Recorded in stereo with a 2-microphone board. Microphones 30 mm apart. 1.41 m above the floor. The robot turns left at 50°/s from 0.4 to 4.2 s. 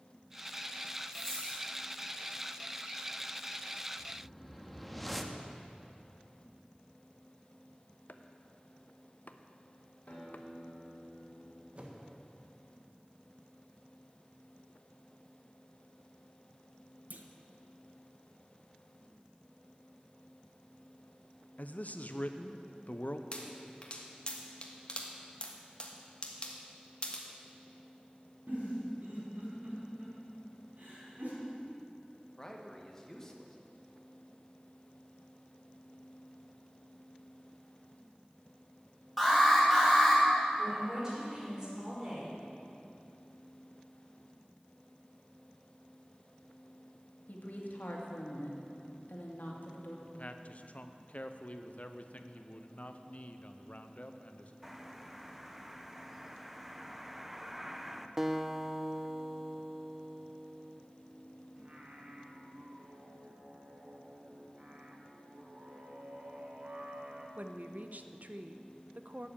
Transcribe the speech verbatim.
As this is written, the world bribery is useless. We're going to the pins all day. He breathed hard for a moment and then knocked at the door. Packed his trunk carefully with everything he would not need on the roundup and his... When we reached the tree, the corpse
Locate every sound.
1.1 s a dropped coin: 10° left (ahead or behind), 3 m; by 1.6 s 30° left (ahead or behind), 3 m
4.0 s a whoosh: 5° right (ahead or behind), 0.8 m; by 5.4 s centre (ahead or behind), 0.8 m
8.1 s chopping: 70° left (ahead or behind), 0.6 m
10.1 s a guitar: 50° left (ahead or behind), 4 m
11.8 s a whoosh: 45° right (ahead or behind), 1.6 m
17.1 s a clunk: 70° right (ahead or behind), 0.9 m
21.6 s a man speaking: 60° left (ahead or behind), 0.7 m
23.3 s a pop: 35° left (ahead or behind), 1.4 m
28.5 s a giggle: 75° right (ahead or behind), 4.5 m
32.4 s a man speaking: 15° left (ahead or behind), 1.5 m
39.2 s an alarm: 5° right (ahead or behind), 3.5 m
40.6 s a woman speaking: 20° right (ahead or behind), 5 m
47.3 s a woman speaking: 80° left, 2 m
50.1 s a man speaking: 50° left (ahead or behind), 0.7 m
54.6 s a bird: 10° right (ahead or behind), 0.5 m
58.2 s a guitar: 15° right (ahead or behind), 0.5 m
61.6 s singing: 45° right (ahead or behind), 1.2 m
67.4 s a woman speaking: 65° right (ahead or behind), 0.7 m